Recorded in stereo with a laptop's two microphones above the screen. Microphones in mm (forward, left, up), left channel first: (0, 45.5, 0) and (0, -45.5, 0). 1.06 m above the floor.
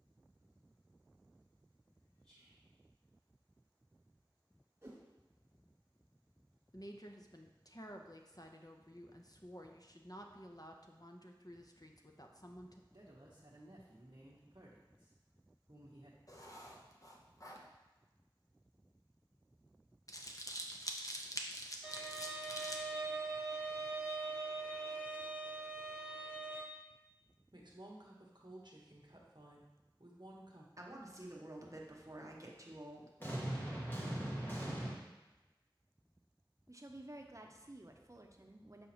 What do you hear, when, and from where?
2.2 s whispering: 10° left (ahead or behind), 2 m
4.8 s a whoosh: 30° right (ahead or behind), 1.5 m
6.7 s a woman speaking: 45° left (ahead or behind), 0.5 m
12.9 s a man speaking: 60° right (ahead or behind), 0.9 m
16.3 s writing: 45° left (ahead or behind), 0.6 m
20.1 s crumpling: 40° left (ahead or behind), 0.6 m
21.8 s a violin: 75° left (ahead or behind), 3 m
27.5 s a woman speaking: 60° right (ahead or behind), 1.1 m
30.8 s a woman speaking: 35° right (ahead or behind), 0.8 m
33.2 s an explosion: 25° left (ahead or behind), 1.2 m
36.7 s a woman speaking: 35° right (ahead or behind), 0.6 m